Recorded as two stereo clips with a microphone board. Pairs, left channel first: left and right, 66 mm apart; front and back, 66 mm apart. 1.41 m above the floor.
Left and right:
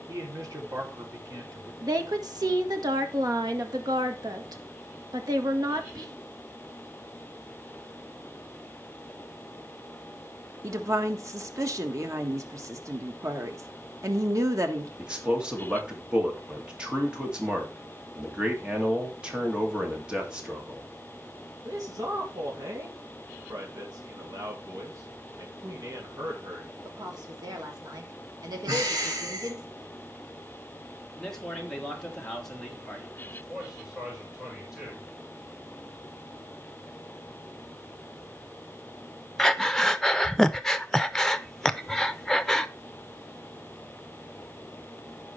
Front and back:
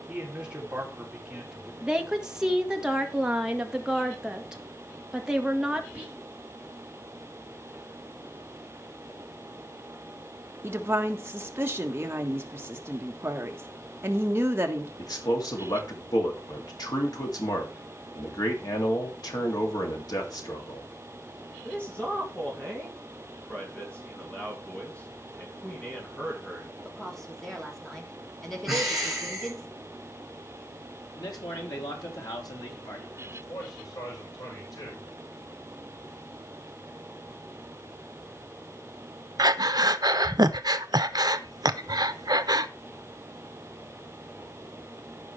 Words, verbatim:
He and Mister Barker began to... They could see the dark line of the guard boat, but they were not... He divined suspicion behind these persistent inquiries, and he knew that an explosive electric bullet went true to its mark, and the great animal turned over in a death struggle. "This is awful, Hank," cried Betsy in a loud voice, and Queen Anne heard her. The pops was there last night, and if it is, it's Lincoln's. Next morning, they locked up the house and they departed. It's twice the size of twenty-two.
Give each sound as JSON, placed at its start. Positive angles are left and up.
{"t": 0.1, "sound": "a man speaking", "azimuth_deg": -105, "distance_m": 3.0}
{"t": 1.8, "sound": "a woman speaking", "azimuth_deg": -100, "distance_m": 1.6}
{"t": 6.0, "sound": "whispering", "azimuth_deg": -110, "distance_m": 3.0}
{"t": 10.6, "sound": "a woman speaking", "azimuth_deg": -125, "distance_m": 1.5}
{"t": 15.0, "sound": "a man speaking", "azimuth_deg": -15, "distance_m": 2.5}
{"t": 21.6, "sound": "a man speaking", "azimuth_deg": -70, "distance_m": 3.0}
{"t": 26.9, "sound": "a woman speaking", "azimuth_deg": -85, "distance_m": 3.0}
{"t": 28.7, "sound": "breathing", "azimuth_deg": -95, "distance_m": 3.5}
{"t": 31.2, "sound": "a man speaking", "azimuth_deg": 10, "distance_m": 3.0}
{"t": 33.2, "sound": "a man speaking", "azimuth_deg": -15, "distance_m": 5.5}
{"t": 39.4, "sound": "breathing", "azimuth_deg": 175, "distance_m": 0.6}